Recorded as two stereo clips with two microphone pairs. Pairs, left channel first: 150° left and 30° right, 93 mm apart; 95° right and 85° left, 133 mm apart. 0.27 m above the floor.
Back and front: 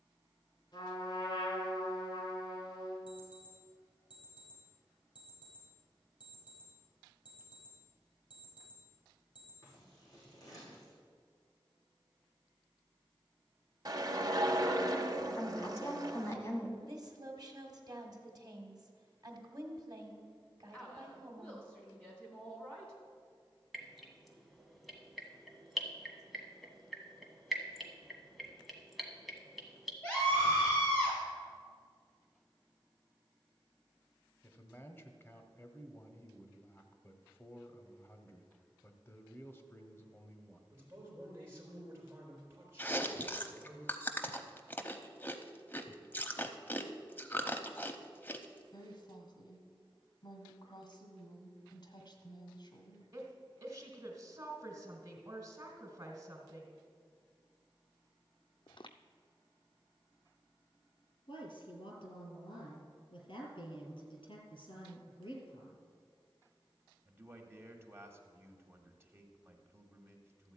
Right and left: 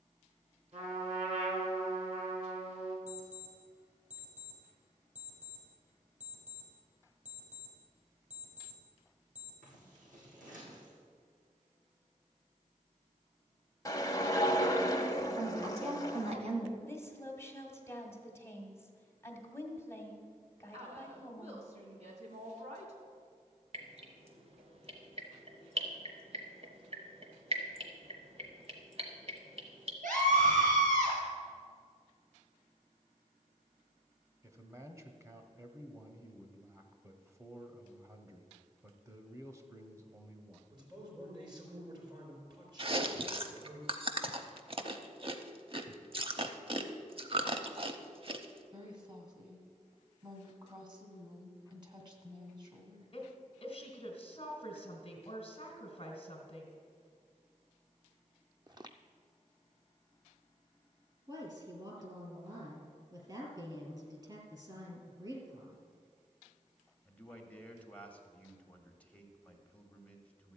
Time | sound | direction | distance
0.7 | a trumpet | 115° left | 3.5 m
3.1 | an alarm clock | 115° left | 4 m
9.6 | scissors | 100° left | 4.5 m
13.8 | a whoosh | 40° right | 0.8 m
15.4 | a woman speaking | 100° left | 2 m
16.8 | a woman speaking | 30° right | 1.5 m
20.7 | a woman speaking | 75° left | 2.5 m
23.7 | dripping | 60° left | 1.4 m
30.0 | a scream | 90° left | 4 m
34.4 | a man speaking | 120° left | 1.0 m
40.7 | a man speaking | 30° left | 3.5 m
42.8 | chewing | 95° left | 0.7 m
48.7 | a woman speaking | 130° left | 2.0 m
53.1 | a woman speaking | 70° right | 1.5 m
58.7 | footsteps | 140° left | 0.6 m
61.3 | a woman speaking | 140° left | 2.5 m
67.0 | a man speaking | 25° right | 1.1 m